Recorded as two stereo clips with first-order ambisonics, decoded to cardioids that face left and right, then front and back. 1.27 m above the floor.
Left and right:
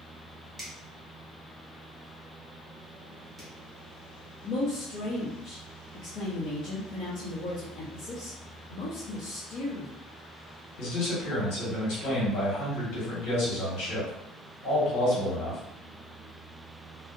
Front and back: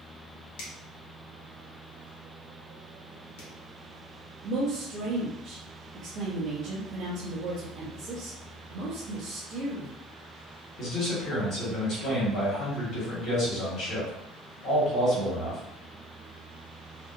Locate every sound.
0.6 s a finger snap: 5° right, 1.1 m
4.4 s a woman speaking: 125° left, 0.8 m
10.8 s a man speaking: 55° left, 1.4 m